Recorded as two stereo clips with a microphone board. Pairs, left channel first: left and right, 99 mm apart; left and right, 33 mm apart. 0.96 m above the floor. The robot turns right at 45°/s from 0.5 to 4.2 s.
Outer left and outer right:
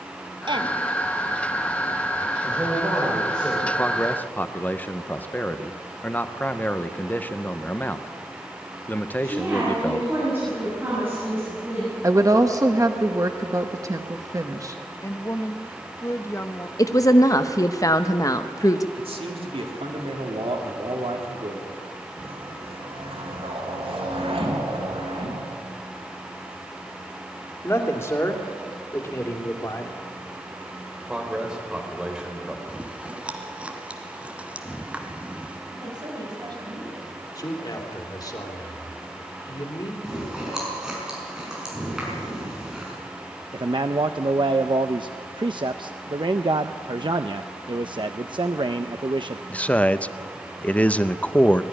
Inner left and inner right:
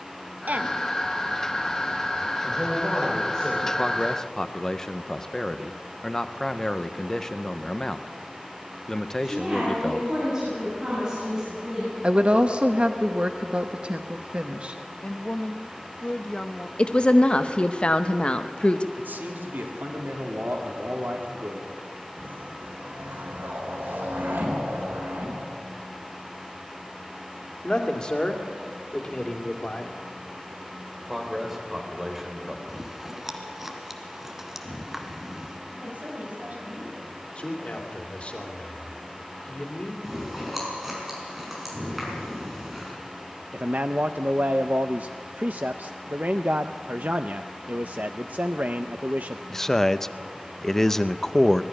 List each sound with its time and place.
0.5 s a woman speaking: 55° right (ahead or behind), 1.0 m; by 0.7 s 50° right (ahead or behind), 1.0 m
2.4 s a man speaking: 30° right, 4 m; by 3.7 s 25° left, 4 m
3.8 s a man speaking: 20° left (ahead or behind), 0.8 m
9.2 s a woman speaking: 20° right (ahead or behind), 8 m
12.0 s a woman speaking: 35° right (ahead or behind), 1.0 m
15.0 s a woman speaking: 25° left (ahead or behind), 1.0 m
16.8 s a woman speaking: 35° left (ahead or behind), 0.8 m
19.0 s a man speaking: 75° right (ahead or behind), 2.5 m
22.2 s a whoosh: 85° right, 4 m
27.6 s a man speaking: 25° left (ahead or behind), 2 m
31.1 s a man speaking: 10° right (ahead or behind), 3.5 m
32.7 s chewing: 10° right (ahead or behind), 1.5 m
35.7 s a woman speaking: 45° right (ahead or behind), 5.5 m
37.4 s a man speaking: 40° left (ahead or behind), 3 m
40.0 s chewing: 5° right (ahead or behind), 6 m
43.5 s a man speaking: 55° right (ahead or behind), 0.5 m
49.5 s a man speaking: 15° left (ahead or behind), 0.6 m